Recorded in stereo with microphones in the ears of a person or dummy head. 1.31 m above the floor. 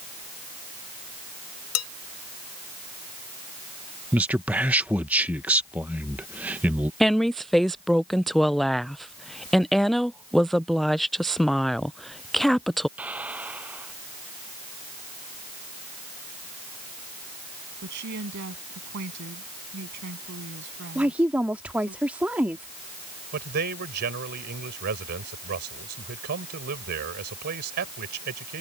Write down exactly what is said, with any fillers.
Mister Bashwood, she exclaimed. In... Henry's face broke into a laugh, and Anna was obliged to smile. Capital. But she and Death, acquainted, meet tranquilly as friends. Why, he's almost twice her size. But they were generally English residents at Brussels who had come to live there as a place at which education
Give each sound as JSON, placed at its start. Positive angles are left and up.
{"t": 1.8, "sound": "dishes clattering", "side_deg": 85}
{"t": 4.1, "sound": "a man speaking", "side_deg": -5}
{"t": 7.0, "sound": "a woman speaking", "side_deg": 0}
{"t": 13.0, "sound": "a gunshot", "side_deg": -10}
{"t": 17.8, "sound": "a woman speaking", "side_deg": -55}
{"t": 20.9, "sound": "a woman speaking", "side_deg": -5}
{"t": 23.3, "sound": "a man speaking", "side_deg": -50}